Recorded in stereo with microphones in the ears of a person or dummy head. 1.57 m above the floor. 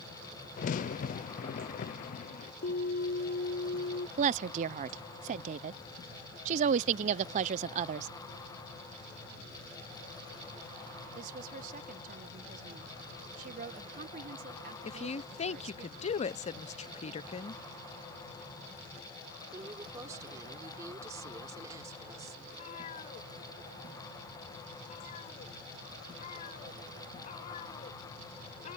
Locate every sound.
0.6 s a crack: 50° left (ahead or behind)
2.6 s a bell: 55° left (ahead or behind)
4.2 s a woman speaking: 40° right (ahead or behind)
11.2 s a woman speaking: 50° right (ahead or behind)
14.8 s a woman speaking: 30° left (ahead or behind)
19.5 s a woman speaking: 15° right (ahead or behind)
22.4 s a cat meowing: 40° left (ahead or behind)